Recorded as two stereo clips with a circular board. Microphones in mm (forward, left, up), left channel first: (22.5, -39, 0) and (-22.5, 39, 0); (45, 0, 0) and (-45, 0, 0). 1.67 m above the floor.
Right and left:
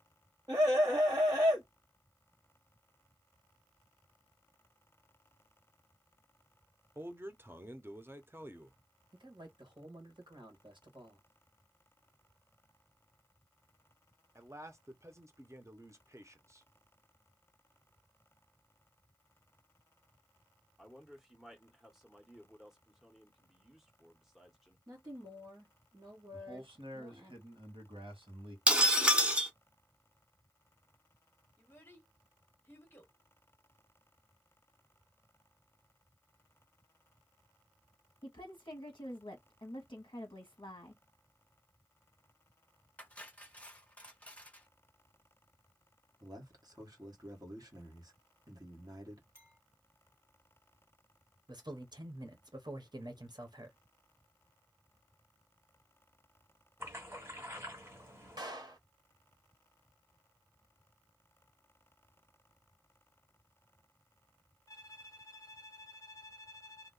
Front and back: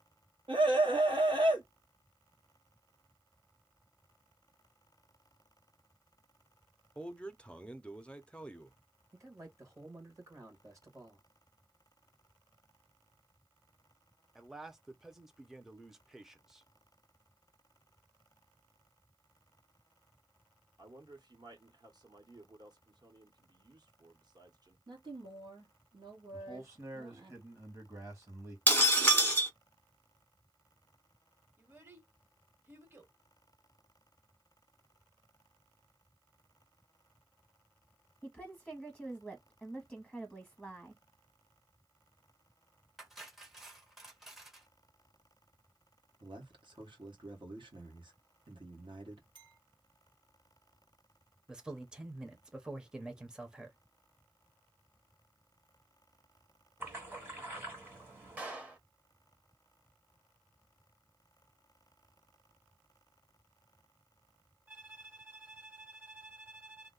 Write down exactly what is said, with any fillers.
Hold your tongue and do as I tell you. I think I like the home under the ground best of all. At last, the peasants began to lose patience. I wonder if you mightn't have some idea of what else plutonium can be used for besides just... Nothing more. No words. The whole snare no is end. hidden under grass and leaking. You ready? Here we go. He put his finger to his lip and looked incredibly sly. Left Socialist Revolutionaries in the United... It was fully ten minutes before he could make himself heard.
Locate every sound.
0.5 s a scream: 165° left, 1.1 m
7.0 s a man speaking: 70° left, 0.6 m
9.1 s a man speaking: 130° left, 1.5 m
14.3 s a man speaking: 95° left, 0.6 m
20.8 s a man speaking: 155° right, 1.1 m
24.9 s a woman speaking: 150° left, 1.5 m
26.3 s a man speaking: 125° left, 1.6 m
28.7 s breaking glass: 50° left, 1.0 m
31.6 s a child speaking: 120° right, 1.1 m
38.2 s a woman speaking: 90° right, 0.7 m
43.0 s cutlery clinking: 100° right, 0.9 m
46.2 s a man speaking: 160° left, 1.4 m
49.4 s a clink: straight behind, 1.6 m
51.5 s a man speaking: 100° left, 0.8 m
56.8 s a splash: 140° left, 1.7 m
58.4 s a clap: 110° left, 1.0 m
64.7 s a violin: 115° right, 1.0 m